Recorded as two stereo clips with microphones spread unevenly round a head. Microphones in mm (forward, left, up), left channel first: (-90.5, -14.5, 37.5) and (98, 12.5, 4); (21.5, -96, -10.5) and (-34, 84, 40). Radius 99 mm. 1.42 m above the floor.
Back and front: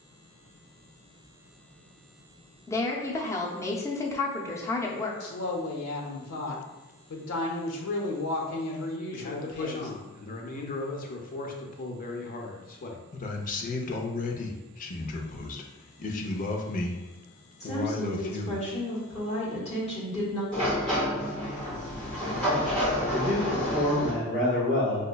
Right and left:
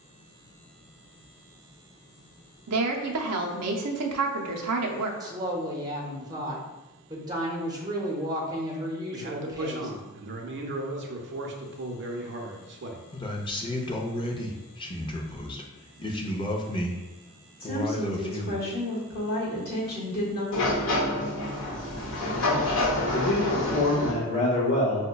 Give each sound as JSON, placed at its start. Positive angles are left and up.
{"t": 2.7, "sound": "a woman speaking", "azimuth_deg": 110, "distance_m": 0.6}
{"t": 5.2, "sound": "a woman speaking", "azimuth_deg": 180, "distance_m": 0.8}
{"t": 9.1, "sound": "a man speaking", "azimuth_deg": 140, "distance_m": 0.6}
{"t": 13.1, "sound": "a man speaking", "azimuth_deg": -120, "distance_m": 0.6}
{"t": 17.6, "sound": "a woman speaking", "azimuth_deg": -115, "distance_m": 1.5}
{"t": 20.5, "sound": "a sliding door", "azimuth_deg": -95, "distance_m": 1.1}
{"t": 23.1, "sound": "a man speaking", "azimuth_deg": -110, "distance_m": 1.1}